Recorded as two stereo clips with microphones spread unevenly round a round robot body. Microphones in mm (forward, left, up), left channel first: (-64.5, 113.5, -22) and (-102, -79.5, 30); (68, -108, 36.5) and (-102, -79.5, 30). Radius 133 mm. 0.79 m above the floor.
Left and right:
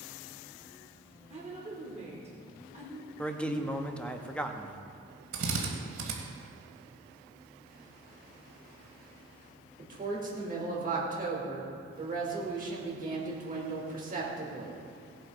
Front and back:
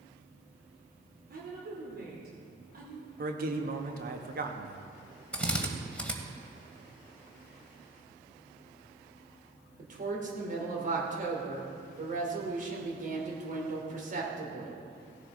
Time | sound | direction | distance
1.3 | a woman speaking | 160° right | 2 m
3.2 | a man speaking | 155° left | 1.1 m
5.3 | a drill | 95° right | 1.9 m
9.8 | a woman speaking | 150° right | 3.5 m